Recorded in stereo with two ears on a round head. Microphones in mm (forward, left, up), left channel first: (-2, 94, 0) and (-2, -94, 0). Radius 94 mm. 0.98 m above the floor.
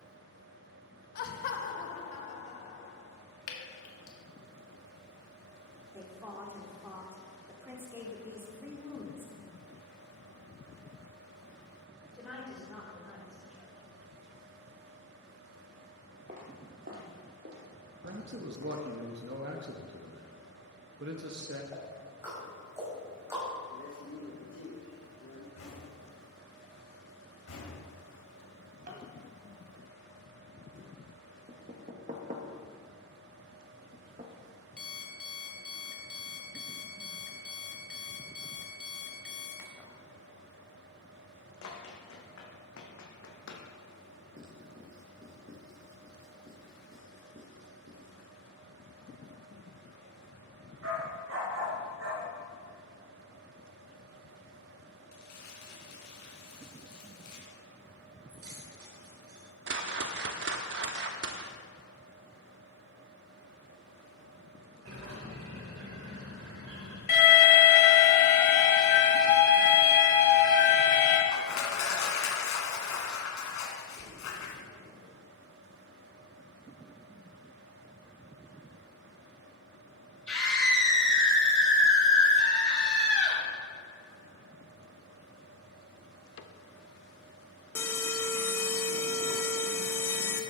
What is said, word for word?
They fought and fought. The prince gave the beast three wounds. Tonight is not the night. Perhaps it was lucky there was no accident to it. But it's a set.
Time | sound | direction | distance
1.1 | laughter | 50° left (ahead or behind) | 1.0 m
3.5 | dripping | 75° left (ahead or behind) | 2 m
5.9 | a woman speaking | 10° right (ahead or behind) | 2.5 m
12.1 | a woman speaking | centre (ahead or behind) | 4 m
16.3 | footsteps | 35° right (ahead or behind) | 2 m
18.0 | a man speaking | 55° right (ahead or behind) | 0.9 m
21.7 | ticking | 15° right (ahead or behind) | 5 m
23.7 | a man speaking | 60° left (ahead or behind) | 1.5 m
25.6 | knocking | 70° left (ahead or behind) | 4.5 m
28.4 | a drawer | 45° right (ahead or behind) | 2 m
31.5 | knocking | 35° right (ahead or behind) | 1.3 m
34.8 | an alarm clock | 5° left (ahead or behind) | 1.9 m
41.6 | running footsteps | 75° left (ahead or behind) | 3.5 m
44.4 | writing | 35° right (ahead or behind) | 2.5 m
50.8 | a dog barking | 65° right (ahead or behind) | 4 m
55.1 | crumpling | 45° left (ahead or behind) | 4 m
58.3 | keys jangling | 50° right (ahead or behind) | 3 m
59.7 | a whoosh | 55° right (ahead or behind) | 1.0 m
64.8 | a bird | 70° right (ahead or behind) | 3 m
67.1 | an alarm | 50° left (ahead or behind) | 3 m
71.3 | crushing | 75° left (ahead or behind) | 2.5 m
74.0 | a splash | 55° right (ahead or behind) | 2 m
80.3 | a scream | 10° left (ahead or behind) | 4.5 m
86.4 | a cupboard door | 60° left (ahead or behind) | 0.9 m
87.8 | an alarm | 10° left (ahead or behind) | 0.9 m